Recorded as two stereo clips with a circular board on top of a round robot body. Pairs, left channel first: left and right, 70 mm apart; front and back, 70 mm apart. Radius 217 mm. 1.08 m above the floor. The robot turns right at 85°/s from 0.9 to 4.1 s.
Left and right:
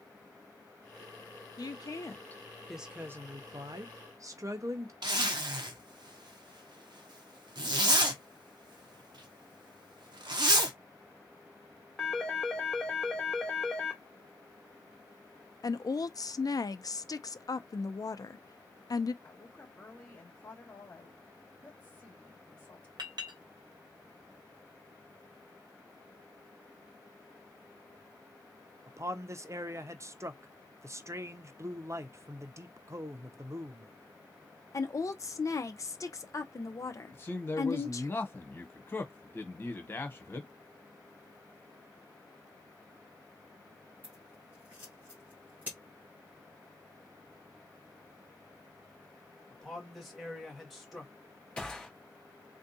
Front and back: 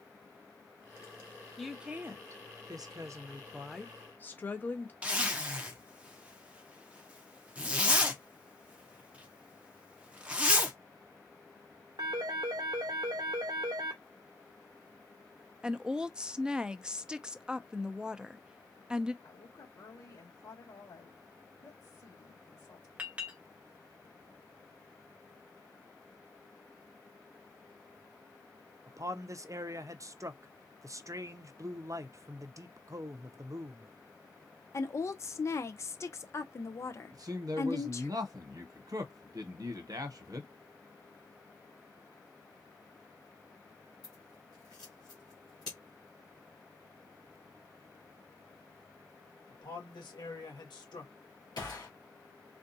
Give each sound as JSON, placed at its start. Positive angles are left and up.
{"t": 1.6, "sound": "a woman speaking", "azimuth_deg": 85, "distance_m": 1.0}
{"t": 5.0, "sound": "a zipper", "azimuth_deg": -105, "distance_m": 0.7}
{"t": 12.0, "sound": "a phone ringing", "azimuth_deg": 170, "distance_m": 0.5}
{"t": 15.6, "sound": "a woman speaking", "azimuth_deg": 105, "distance_m": 0.6}
{"t": 19.2, "sound": "a woman speaking", "azimuth_deg": 25, "distance_m": 2.0}
{"t": 23.0, "sound": "a clink", "azimuth_deg": -105, "distance_m": 0.7}
{"t": 28.9, "sound": "a man speaking", "azimuth_deg": -140, "distance_m": 0.6}
{"t": 34.7, "sound": "a woman speaking", "azimuth_deg": 45, "distance_m": 0.8}
{"t": 37.1, "sound": "a man speaking", "azimuth_deg": 150, "distance_m": 1.0}
{"t": 44.0, "sound": "scissors", "azimuth_deg": -25, "distance_m": 1.3}
{"t": 49.5, "sound": "a man speaking", "azimuth_deg": 0, "distance_m": 1.7}
{"t": 51.6, "sound": "a gunshot", "azimuth_deg": 15, "distance_m": 2.0}